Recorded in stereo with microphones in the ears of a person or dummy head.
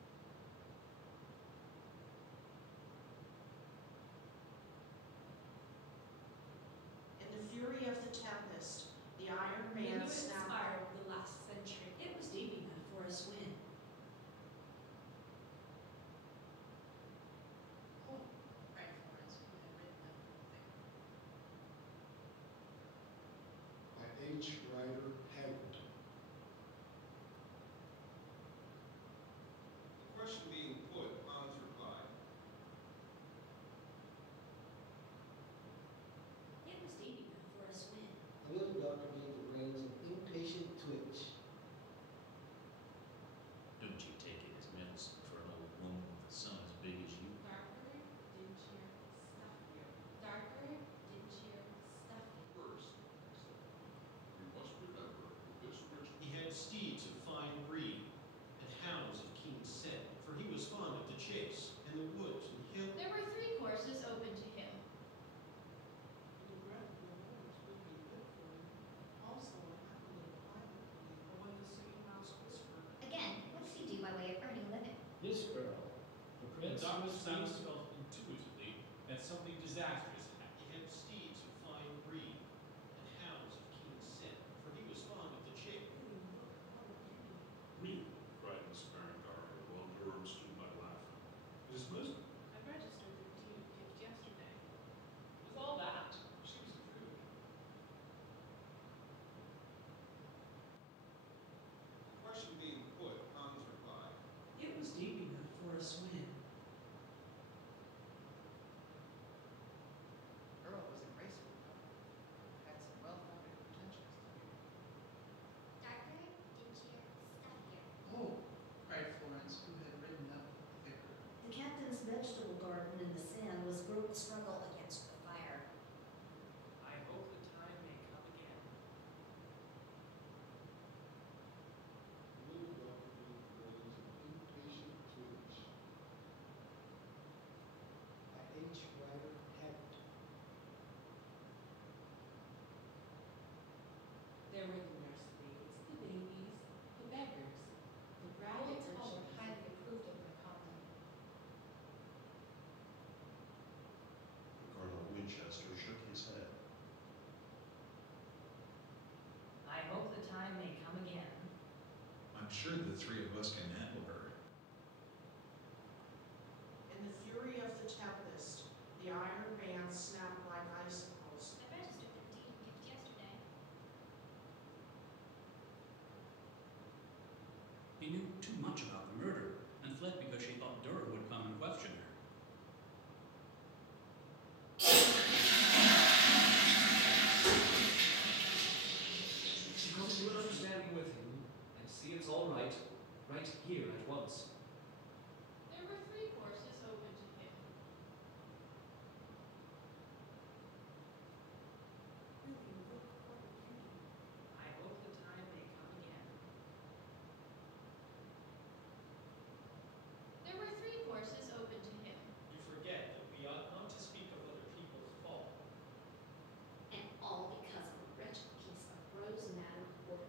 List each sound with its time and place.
7.2 s a woman speaking: 45° left (ahead or behind), 1.1 m
9.7 s a woman speaking: 80° right, 1.0 m
12.0 s a woman speaking: 25° left (ahead or behind), 1.3 m
18.0 s a woman speaking: 55° right (ahead or behind), 1.7 m
23.9 s a man speaking: 70° left (ahead or behind), 1.1 m
30.0 s a man speaking: 55° left (ahead or behind), 1.2 m
36.6 s a woman speaking: centre (ahead or behind), 1.1 m
38.4 s a man speaking: 55° left (ahead or behind), 0.8 m
43.8 s a man speaking: 75° left (ahead or behind), 0.6 m
47.4 s a woman speaking: 55° right (ahead or behind), 0.6 m
50.2 s a woman speaking: 20° right (ahead or behind), 1.3 m
52.5 s a man speaking: 35° right (ahead or behind), 0.9 m
56.2 s a man speaking: 75° left (ahead or behind), 0.9 m
63.0 s a woman speaking: 60° left (ahead or behind), 0.6 m
66.4 s a woman speaking: 45° right (ahead or behind), 0.8 m
71.3 s a woman speaking: 75° left (ahead or behind), 0.8 m
73.0 s a woman speaking: 10° left (ahead or behind), 0.8 m
75.2 s a man speaking: 85° left, 1.2 m
76.7 s a man speaking: 65° right (ahead or behind), 1.4 m
80.5 s a man speaking: 45° right (ahead or behind), 1.5 m
85.9 s a woman speaking: 50° right (ahead or behind), 1.4 m
87.7 s a man speaking: 65° left (ahead or behind), 1.0 m
92.5 s a woman speaking: 10° right (ahead or behind), 0.6 m
95.4 s a woman speaking: 35° left (ahead or behind), 1.6 m
102.1 s a man speaking: 25° left (ahead or behind), 0.6 m
104.6 s a woman speaking: 80° right, 1.1 m
110.5 s a man speaking: 10° left (ahead or behind), 0.6 m
115.8 s a woman speaking: 60° left (ahead or behind), 0.8 m
118.0 s a woman speaking: 45° left (ahead or behind), 1.4 m
121.4 s a woman speaking: 55° left (ahead or behind), 0.6 m
124.1 s a woman speaking: 25° right (ahead or behind), 0.8 m
126.8 s a man speaking: 75° left (ahead or behind), 0.7 m
132.3 s a man speaking: 10° right (ahead or behind), 0.7 m
138.3 s a man speaking: 70° left (ahead or behind), 1.1 m
144.5 s a woman speaking: 70° right (ahead or behind), 1.4 m
148.6 s a woman speaking: 20° right (ahead or behind), 1.3 m
154.6 s a man speaking: 15° left (ahead or behind), 0.8 m
159.6 s a man speaking: 30° left (ahead or behind), 1.5 m
162.3 s a man speaking: 65° right (ahead or behind), 0.9 m
166.9 s a woman speaking: 35° right (ahead or behind), 1.3 m
171.6 s a woman speaking: 40° left (ahead or behind), 0.9 m
178.0 s a man speaking: 40° right (ahead or behind), 0.5 m
184.8 s a toilet flushing: 50° right (ahead or behind), 1.0 m
189.8 s a man speaking: 40° left (ahead or behind), 0.7 m
195.7 s a woman speaking: 25° right (ahead or behind), 0.9 m
202.4 s a woman speaking: 65° left (ahead or behind), 0.8 m
204.5 s a man speaking: 65° right (ahead or behind), 0.9 m
210.4 s a woman speaking: 35° right (ahead or behind), 0.6 m
212.5 s a woman speaking: 45° right (ahead or behind), 1.1 m
216.9 s a woman speaking: 40° left (ahead or behind), 1.6 m